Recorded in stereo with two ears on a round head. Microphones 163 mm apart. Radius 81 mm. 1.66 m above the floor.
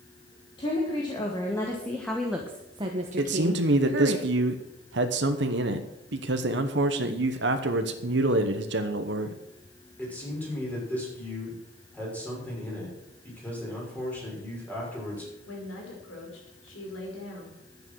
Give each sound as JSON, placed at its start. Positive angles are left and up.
{"t": 0.6, "sound": "a woman speaking", "side_deg": 30, "distance_m": 3.0}
{"t": 3.2, "sound": "a man speaking", "side_deg": -65, "distance_m": 1.0}
{"t": 10.0, "sound": "a man speaking", "side_deg": 10, "distance_m": 6.0}
{"t": 15.5, "sound": "a woman speaking", "side_deg": 80, "distance_m": 5.5}